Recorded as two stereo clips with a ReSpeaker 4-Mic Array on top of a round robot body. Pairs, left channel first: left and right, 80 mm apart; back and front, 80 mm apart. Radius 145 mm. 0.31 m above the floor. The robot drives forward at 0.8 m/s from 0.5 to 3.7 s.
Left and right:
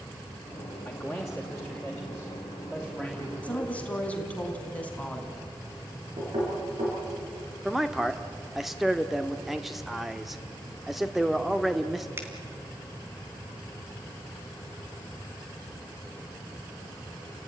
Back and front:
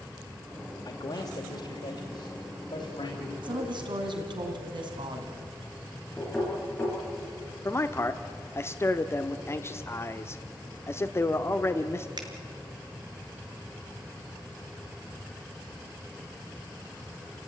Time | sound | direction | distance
0.8 | a man speaking | 175° left | 2.0 m
3.4 | a woman speaking | 15° left | 3.5 m
6.2 | knocking | 100° right | 6.5 m
7.7 | a man speaking | 175° right | 1.3 m
12.2 | a finger snap | 30° right | 2.5 m